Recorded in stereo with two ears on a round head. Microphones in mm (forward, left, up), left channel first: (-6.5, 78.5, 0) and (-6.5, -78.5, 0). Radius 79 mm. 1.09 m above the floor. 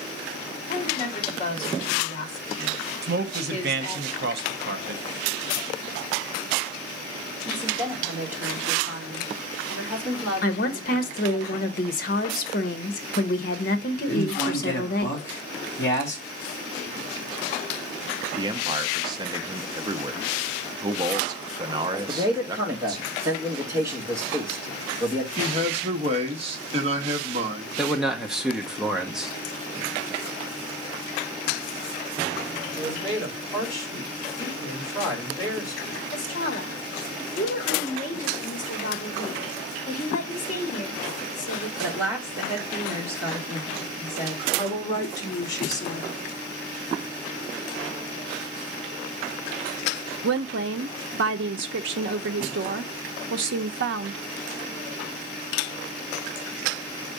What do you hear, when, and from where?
0.7 s a woman speaking: 35° left (ahead or behind), 2.5 m
3.0 s a man speaking: 60° right (ahead or behind), 0.9 m
7.5 s a woman speaking: 10° right (ahead or behind), 4 m
10.4 s a woman speaking: 50° left (ahead or behind), 1.2 m
14.1 s a man speaking: 20° left (ahead or behind), 3 m
18.4 s a man speaking: 25° right (ahead or behind), 0.8 m
22.1 s a man speaking: 15° right (ahead or behind), 1.9 m
25.4 s a man speaking: 35° right (ahead or behind), 1.3 m
27.8 s a man speaking: 5° right (ahead or behind), 1.0 m
32.7 s a man speaking: 20° left (ahead or behind), 2.5 m
36.1 s a woman speaking: 45° left (ahead or behind), 1.7 m
41.8 s a woman speaking: 15° right (ahead or behind), 3 m
44.6 s a woman speaking: 20° left (ahead or behind), 1.5 m
50.2 s a woman speaking: 75° right (ahead or behind), 0.5 m